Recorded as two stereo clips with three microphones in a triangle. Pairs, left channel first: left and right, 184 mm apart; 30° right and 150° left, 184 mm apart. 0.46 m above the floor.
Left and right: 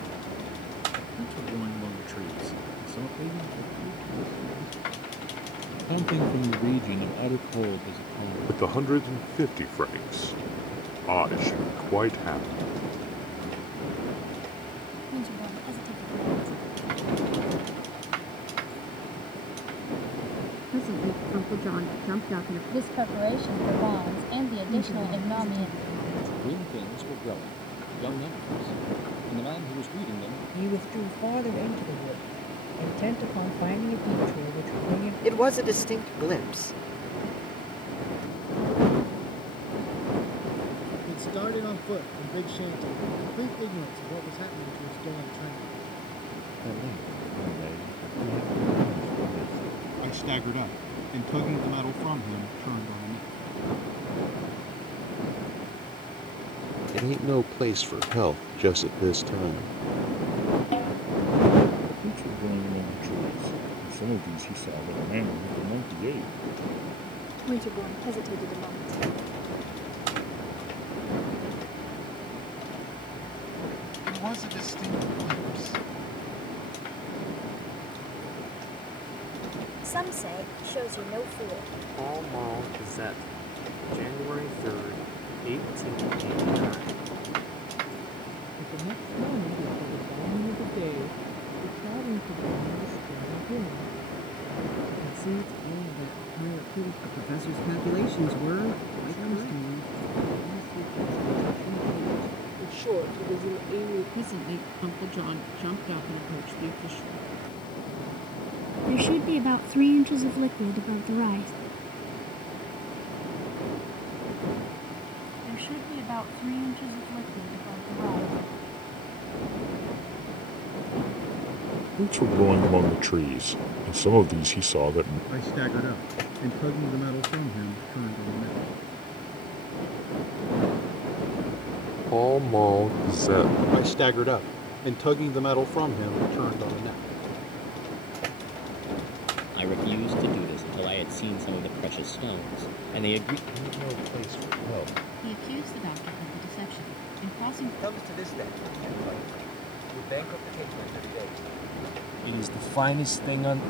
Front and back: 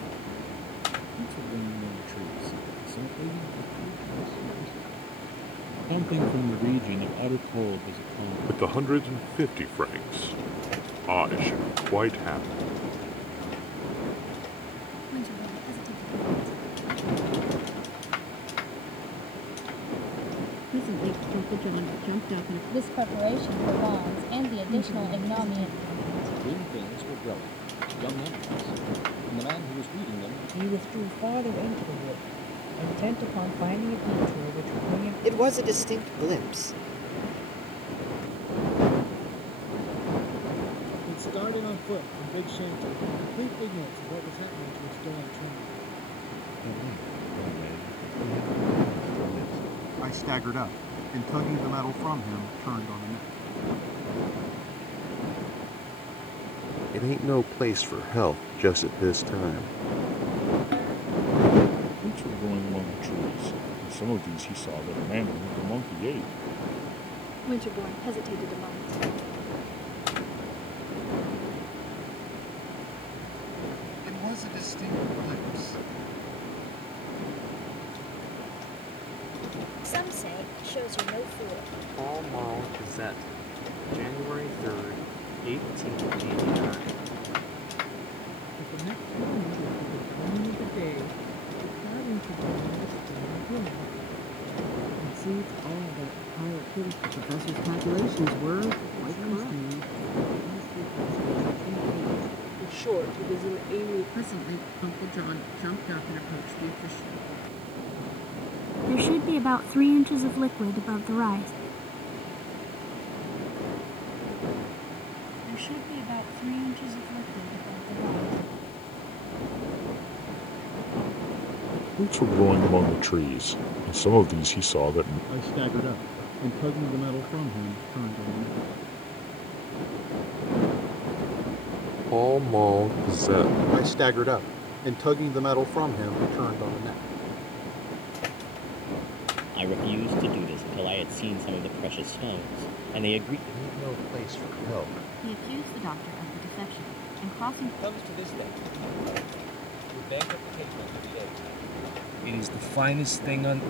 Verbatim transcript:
What's with going along the trees? Something? Something from the region of utter cold was a calm. With the hundred and fifty francs, I should be quite happy. Presently, Uncle John jumped up in this preparation for bonds and the additional ignominy. Green things were growing, young animals, and the man who was reading them. He withdrew farther into the wood, intent upon finding a detour which would bring him. It was a distinct glimpse. It started on foot from Big Shanty, in complete ignorance of what was happening to his dog train. I staggered up, and tugging the metal from him, turned on him. It ain't no place for health just at this time. Boots were growing along the trees, and some of these he saw that a man with a monkey ate. Winterbourne hesitated a moment. It was a distinct glimpse. Some say it shows you're no fool. Pall Mall Gazette, January third, eighteen eighty-nine. But the next moment, at the dawning of the day, the traveling together was still again. You can see it's all about how the professor's calculations were quite correct. In short, it was an alien. Presently, Uncle John jumped up and approached the official. There should be about three inches of liquid above the rise. There should be about three inches of liquid above the rise. Roots were growing among the trees, and some of these he saw that... I staggered up, and tugging the metal from him, turned on the neck. Pall Mall Gazette. I staggered up, and tugging the metal from him, turned on the neck. I refused to do this until I had seen some of the precious stones, and they agreed. There was no place for help. He accused the doctor of the deception, and crossing comes to this day. We bankrupt the case every day. It is the finest thing on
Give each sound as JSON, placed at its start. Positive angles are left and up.
{"t": 1.2, "sound": "a man speaking", "azimuth_deg": 170}
{"t": 3.2, "sound": "a man speaking", "azimuth_deg": -50}
{"t": 5.9, "sound": "a man speaking", "azimuth_deg": 115}
{"t": 8.5, "sound": "a man speaking", "azimuth_deg": 95}
{"t": 15.1, "sound": "a woman speaking", "azimuth_deg": -30}
{"t": 20.7, "sound": "a woman speaking", "azimuth_deg": -165}
{"t": 22.7, "sound": "a woman speaking", "azimuth_deg": -155}
{"t": 24.7, "sound": "a woman speaking", "azimuth_deg": 145}
{"t": 26.4, "sound": "a man speaking", "azimuth_deg": 30}
{"t": 30.5, "sound": "a woman speaking", "azimuth_deg": 110}
{"t": 35.2, "sound": "a man speaking", "azimuth_deg": 170}
{"t": 41.1, "sound": "a man speaking", "azimuth_deg": 25}
{"t": 46.6, "sound": "a man speaking", "azimuth_deg": -15}
{"t": 50.0, "sound": "a man speaking", "azimuth_deg": -135}
{"t": 56.9, "sound": "a man speaking", "azimuth_deg": -100}
{"t": 60.7, "sound": "a snare drum", "azimuth_deg": 140}
{"t": 62.0, "sound": "a man speaking", "azimuth_deg": -120}
{"t": 67.5, "sound": "a woman speaking", "azimuth_deg": 45}
{"t": 74.0, "sound": "a man speaking", "azimuth_deg": 175}
{"t": 79.8, "sound": "a woman speaking", "azimuth_deg": -15}
{"t": 82.0, "sound": "a man speaking", "azimuth_deg": -140}
{"t": 88.6, "sound": "a woman speaking", "azimuth_deg": -35}
{"t": 94.9, "sound": "a woman speaking", "azimuth_deg": 80}
{"t": 97.0, "sound": "a man speaking", "azimuth_deg": 80}
{"t": 99.1, "sound": "a man speaking", "azimuth_deg": 95}
{"t": 102.6, "sound": "a woman speaking", "azimuth_deg": -120}
{"t": 104.1, "sound": "a woman speaking", "azimuth_deg": -35}
{"t": 108.9, "sound": "a woman speaking", "azimuth_deg": -130}
{"t": 115.5, "sound": "a woman speaking", "azimuth_deg": -170}
{"t": 122.0, "sound": "a man speaking", "azimuth_deg": -70}
{"t": 125.3, "sound": "a man speaking", "azimuth_deg": 95}
{"t": 132.1, "sound": "a man speaking", "azimuth_deg": 125}
{"t": 133.7, "sound": "a man speaking", "azimuth_deg": 105}
{"t": 139.5, "sound": "a man speaking", "azimuth_deg": 110}
{"t": 143.5, "sound": "a man speaking", "azimuth_deg": 60}
{"t": 145.2, "sound": "a woman speaking", "azimuth_deg": 50}
{"t": 147.8, "sound": "a man speaking", "azimuth_deg": 20}
{"t": 152.2, "sound": "a man speaking", "azimuth_deg": 150}